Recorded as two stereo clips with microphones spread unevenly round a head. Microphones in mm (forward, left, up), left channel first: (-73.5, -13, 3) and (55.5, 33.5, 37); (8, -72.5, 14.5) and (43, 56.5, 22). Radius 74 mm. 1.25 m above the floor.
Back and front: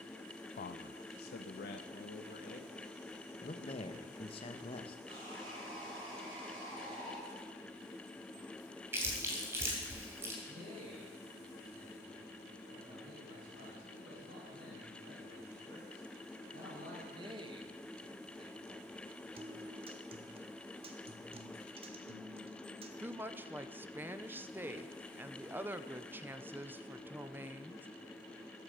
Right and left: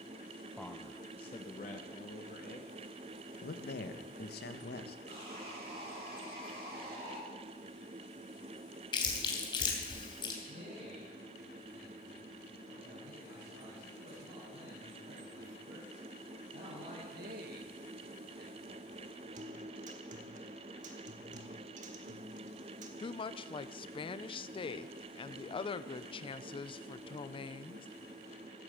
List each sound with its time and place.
0.6 s a man speaking: 165° left, 0.5 m; by 2.7 s 140° right, 1.5 m
3.4 s a man speaking: 105° right, 1.1 m
5.1 s sawing: 70° left, 8 m
8.9 s chewing: 50° right, 2.5 m
10.5 s a man speaking: 30° left, 6.5 m
17.1 s a man speaking: 80° left, 1.6 m
19.4 s a guitar: 55° left, 1.3 m
23.0 s a woman speaking: 65° right, 0.7 m